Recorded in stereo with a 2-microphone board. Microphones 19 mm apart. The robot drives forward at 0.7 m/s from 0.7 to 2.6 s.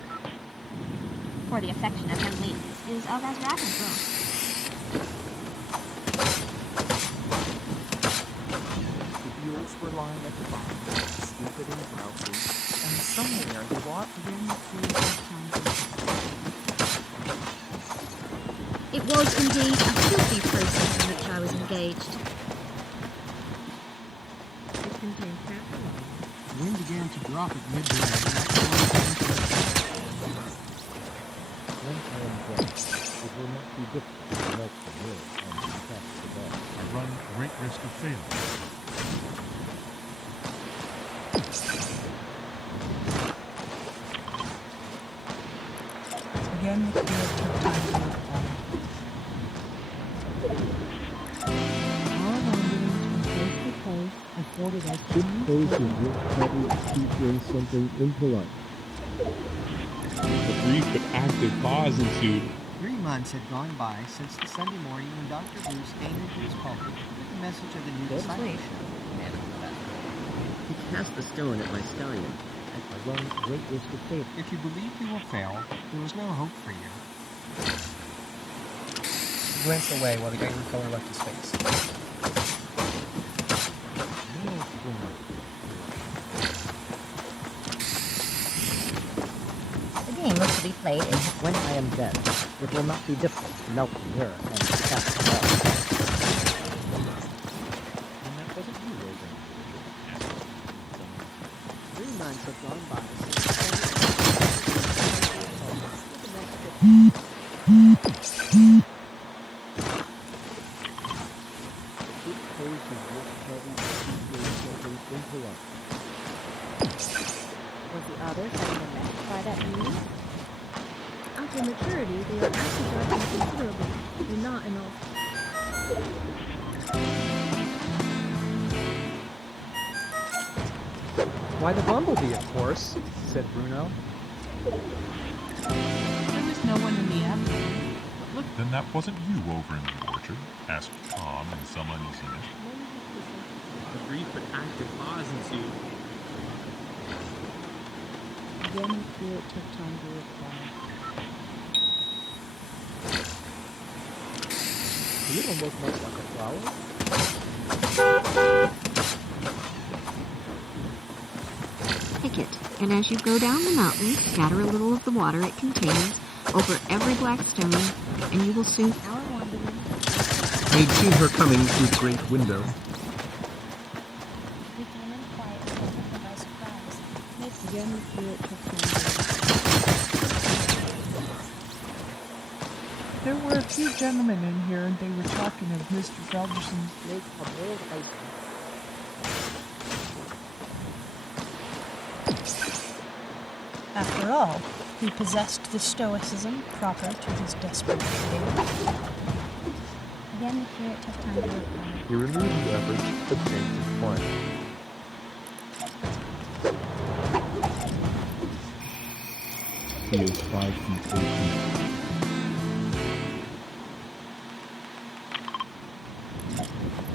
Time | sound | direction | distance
1.5 | a woman speaking | 45° left (ahead or behind) | ?
9.2 | a woman speaking | centre (ahead or behind) | ?
14.2 | a woman speaking | 55° right (ahead or behind) | ?
18.9 | a woman speaking | 35° right (ahead or behind) | ?
24.8 | a woman speaking | 70° left (ahead or behind) | ?
26.5 | a man speaking | 30° right (ahead or behind) | ?
31.8 | a man speaking | 65° left (ahead or behind) | ?
36.8 | a man speaking | 30° right (ahead or behind) | ?
46.5 | a woman speaking | 30° left (ahead or behind) | ?
52.2 | a woman speaking | 75° right (ahead or behind) | ?
55.1 | a man speaking | 20° left (ahead or behind) | ?
60.5 | a man speaking | 45° left (ahead or behind) | ?
62.8 | a man speaking | 15° left (ahead or behind) | ?
68.1 | a man speaking | centre (ahead or behind) | ?
70.7 | a man speaking | 50° left (ahead or behind) | ?
72.9 | a man speaking | 60° right (ahead or behind) | ?
74.4 | a man speaking | 35° right (ahead or behind) | ?
79.5 | a man speaking | centre (ahead or behind) | ?
84.2 | a man speaking | 85° right | ?
90.1 | a woman speaking | 20° left (ahead or behind) | ?
91.4 | a man speaking | 50° right (ahead or behind) | ?
98.2 | a man speaking | 45° right (ahead or behind) | ?
102.0 | a man speaking | 50° right (ahead or behind) | ?
106.8 | a phone buzzing | 45° right (ahead or behind) | ?
112.2 | a man speaking | 70° right (ahead or behind) | ?
117.9 | a woman speaking | 75° right (ahead or behind) | ?
121.4 | a woman speaking | 40° right (ahead or behind) | ?
125.1 | a ringtone | 20° left (ahead or behind) | ?
131.6 | a man speaking | 50° right (ahead or behind) | ?
136.3 | a woman speaking | 35° left (ahead or behind) | ?
138.6 | a man speaking | 30° right (ahead or behind) | ?
142.6 | a woman speaking | 25° right (ahead or behind) | ?
143.9 | a man speaking | 30° left (ahead or behind) | ?
148.6 | a woman speaking | 10° left (ahead or behind) | ?
151.7 | a bicycle bell | 80° right | ?
155.3 | a man speaking | 50° right (ahead or behind) | ?
158.0 | a car horn | 55° right (ahead or behind) | ?
162.2 | a woman speaking | 60° right (ahead or behind) | ?
169.0 | a woman speaking | 85° right | ?
170.7 | a man speaking | 50° left (ahead or behind) | ?
174.8 | a woman speaking | 5° right (ahead or behind) | ?
177.6 | a woman speaking | 70° right (ahead or behind) | ?
183.2 | a woman speaking | 10° right (ahead or behind) | ?
187.0 | a man speaking | 70° right (ahead or behind) | ?
193.9 | a woman speaking | 20° left (ahead or behind) | ?
200.3 | a woman speaking | centre (ahead or behind) | ?
202.1 | a man speaking | 20° left (ahead or behind) | ?
208.8 | a running tap | 55° left (ahead or behind) | ?
210.1 | a man speaking | 10° right (ahead or behind) | ?